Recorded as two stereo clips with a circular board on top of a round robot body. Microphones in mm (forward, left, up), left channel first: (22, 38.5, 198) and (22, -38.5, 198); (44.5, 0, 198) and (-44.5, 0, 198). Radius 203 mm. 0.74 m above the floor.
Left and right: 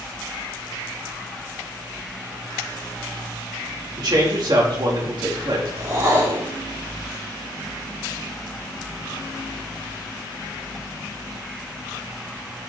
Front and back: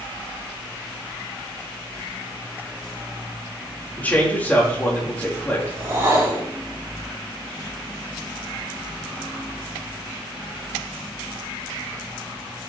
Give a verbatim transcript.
The change itself is one that will take place.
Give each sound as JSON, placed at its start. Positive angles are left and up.
{"t": 4.0, "sound": "a man speaking", "azimuth_deg": -70, "distance_m": 3.0}
{"t": 5.8, "sound": "a whoosh", "azimuth_deg": -125, "distance_m": 4.0}